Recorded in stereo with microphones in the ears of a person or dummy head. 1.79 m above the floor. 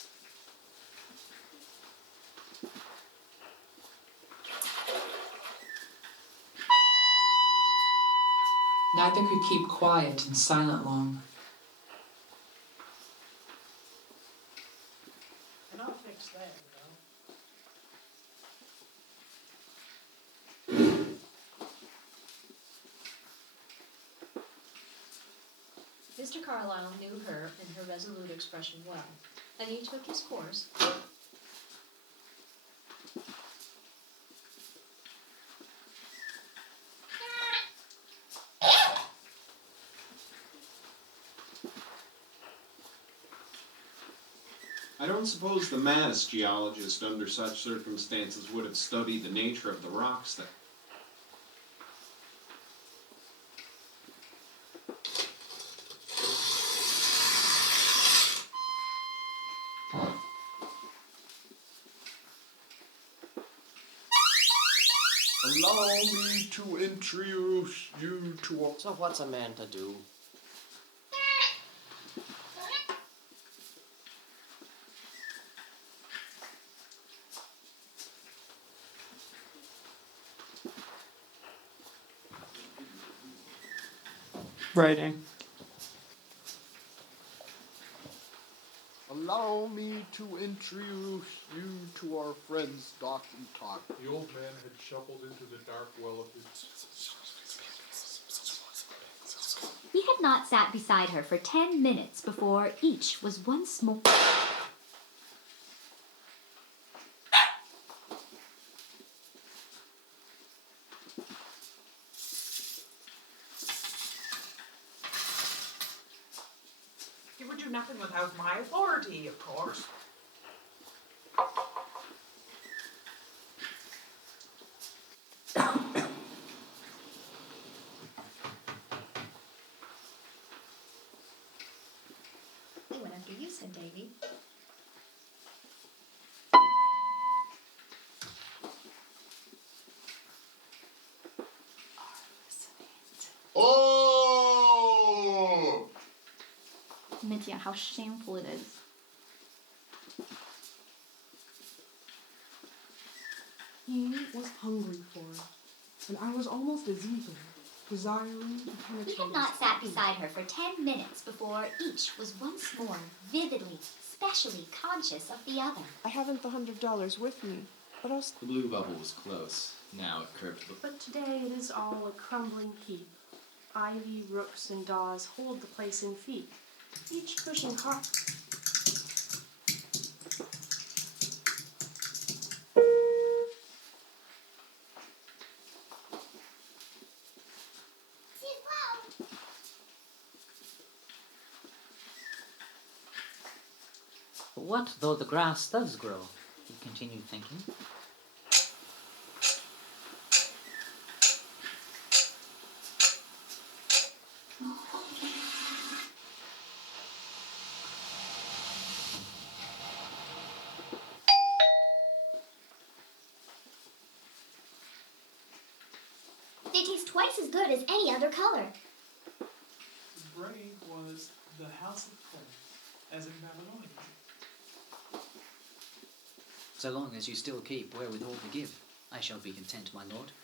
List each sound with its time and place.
4.4 s a splash: 35° right (ahead or behind), 2.5 m
6.7 s a trumpet: 5° right (ahead or behind), 1.3 m
8.9 s a woman speaking: 35° right (ahead or behind), 3 m
15.7 s a man speaking: 40° right (ahead or behind), 3 m
20.7 s a whoosh: 35° right (ahead or behind), 2.5 m
26.2 s a woman speaking: 30° right (ahead or behind), 3 m
30.8 s a microwave: 50° right (ahead or behind), 1.0 m
37.2 s a cat meowing: 5° right (ahead or behind), 1.5 m
38.6 s a zipper: 35° right (ahead or behind), 3.5 m
45.0 s a man speaking: 45° right (ahead or behind), 3 m
55.0 s tearing paper: 20° left (ahead or behind), 3 m
58.5 s a trumpet: 10° right (ahead or behind), 3 m
59.9 s a thud: 35° right (ahead or behind), 3.5 m
64.1 s an alarm: 15° right (ahead or behind), 2.5 m
65.4 s a man speaking: 45° right (ahead or behind), 1.1 m
68.8 s a man speaking: 30° right (ahead or behind), 0.8 m
71.1 s a cat meowing: 30° right (ahead or behind), 1.8 m
72.9 s a snare drum: 80° left, 1.0 m
82.3 s writing: centre (ahead or behind), 0.6 m
89.1 s a man speaking: 25° left (ahead or behind), 0.7 m
94.0 s a man speaking: 55° left (ahead or behind), 1.3 m
96.5 s whispering: 70° right (ahead or behind), 1.0 m
99.9 s a woman speaking: 60° left (ahead or behind), 0.5 m
104.0 s an explosion: 40° right (ahead or behind), 0.9 m
107.3 s a dog barking: 25° left (ahead or behind), 1.7 m
112.1 s a dropped coin: 15° right (ahead or behind), 2 m
117.4 s a woman speaking: 10° right (ahead or behind), 2.5 m
121.4 s tapping: centre (ahead or behind), 0.7 m
125.5 s a cough: 5° left (ahead or behind), 0.7 m
128.2 s knocking: 55° right (ahead or behind), 2 m
132.9 s a woman speaking: 30° right (ahead or behind), 1.9 m
134.2 s a cowbell: 30° left (ahead or behind), 1.8 m
136.5 s a piano: 5° right (ahead or behind), 0.9 m
138.2 s a gunshot: 30° right (ahead or behind), 1.0 m
142.0 s whispering: 5° right (ahead or behind), 1.4 m
143.6 s a shout: 50° right (ahead or behind), 2.5 m
147.2 s a woman speaking: 5° right (ahead or behind), 0.6 m
153.9 s a woman speaking: 25° left (ahead or behind), 0.8 m
159.1 s a woman speaking: 25° right (ahead or behind), 1.9 m
166.0 s a woman speaking: 40° left (ahead or behind), 0.6 m
168.4 s a man speaking: 40° left (ahead or behind), 1.9 m
170.8 s a woman speaking: 55° right (ahead or behind), 1.5 m
176.9 s typing on a keyboard: 60° left (ahead or behind), 1.4 m
182.8 s a piano: 45° right (ahead or behind), 0.7 m
188.3 s a child speaking: 45° right (ahead or behind), 2.5 m
194.6 s a man speaking: 5° left (ahead or behind), 0.7 m
198.5 s ticking: 30° right (ahead or behind), 2.5 m
204.6 s a toilet flushing: 35° right (ahead or behind), 2 m
206.2 s a whoosh: 35° right (ahead or behind), 2 m
211.3 s a doorbell: 80° right, 1.8 m
216.7 s a woman speaking: 45° right (ahead or behind), 1.7 m
220.1 s a woman speaking: 45° right (ahead or behind), 3 m
226.8 s a man speaking: 5° right (ahead or behind), 1.1 m